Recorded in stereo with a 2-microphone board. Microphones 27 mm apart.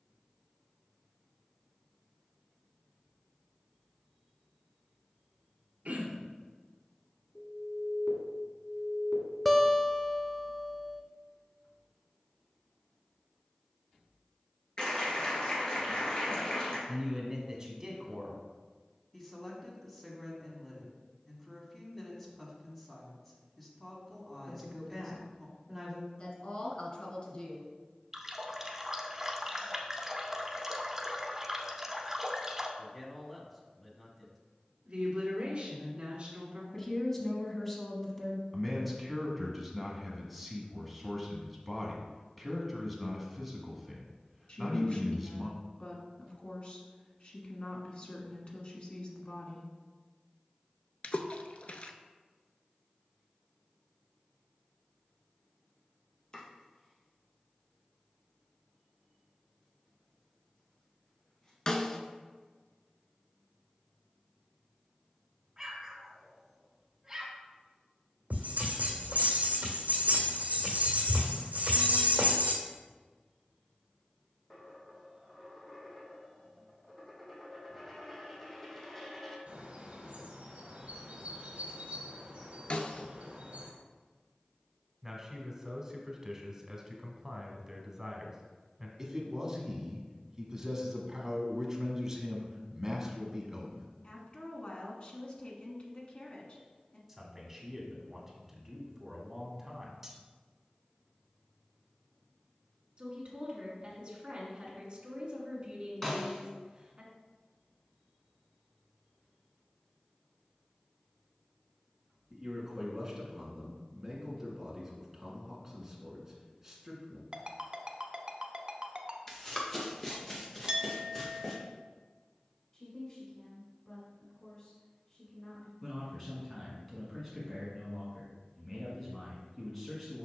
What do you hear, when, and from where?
5.8 s throat clearing: 65° right (ahead or behind), 1.2 m
7.3 s an alarm: 40° left (ahead or behind), 1.6 m
9.4 s a guitar: 5° left (ahead or behind), 0.6 m
14.8 s a clap: 35° left (ahead or behind), 2 m
16.9 s a man speaking: 20° right (ahead or behind), 1.2 m
19.1 s a woman speaking: 15° left (ahead or behind), 1.7 m
24.5 s a woman speaking: 10° right (ahead or behind), 1.6 m
26.2 s a woman speaking: 40° left (ahead or behind), 1.7 m
28.1 s a running tap: 15° right (ahead or behind), 0.8 m
32.8 s a man speaking: 5° left (ahead or behind), 1.1 m
34.9 s a woman speaking: 40° right (ahead or behind), 2.5 m
36.7 s a woman speaking: 15° left (ahead or behind), 1.2 m
38.5 s a man speaking: 5° left (ahead or behind), 1.2 m
44.5 s a woman speaking: 45° left (ahead or behind), 1.4 m
51.0 s a splash: 55° left (ahead or behind), 0.5 m
56.3 s chopping: 30° left (ahead or behind), 2.0 m
61.7 s a snare drum: 25° left (ahead or behind), 0.6 m
65.6 s an explosion: 15° right (ahead or behind), 1.2 m
68.3 s a bell: 70° right (ahead or behind), 1.9 m
74.5 s a dropped coin: 15° left (ahead or behind), 1.3 m
79.5 s a bird: 50° right (ahead or behind), 2 m
82.7 s a snare drum: 45° left (ahead or behind), 0.6 m
85.0 s a man speaking: 15° right (ahead or behind), 1.1 m
89.0 s a man speaking: 15° right (ahead or behind), 1.2 m
94.0 s a woman speaking: 45° left (ahead or behind), 1.4 m
97.1 s a man speaking: 5° right (ahead or behind), 1.5 m
100.0 s cutlery clinking: 15° right (ahead or behind), 0.9 m
103.0 s a woman speaking: 35° right (ahead or behind), 2 m
106.0 s a snare drum: 10° left (ahead or behind), 1.6 m
112.3 s a man speaking: 10° right (ahead or behind), 2 m
117.3 s a ringtone: 35° right (ahead or behind), 0.8 m
119.3 s running footsteps: 15° left (ahead or behind), 1.6 m; by 121.5 s 20° left (ahead or behind), 3 m
120.7 s a clink: 30° right (ahead or behind), 0.7 m
122.7 s a woman speaking: 35° left (ahead or behind), 1.3 m
125.8 s a man speaking: 10° left (ahead or behind), 1.4 m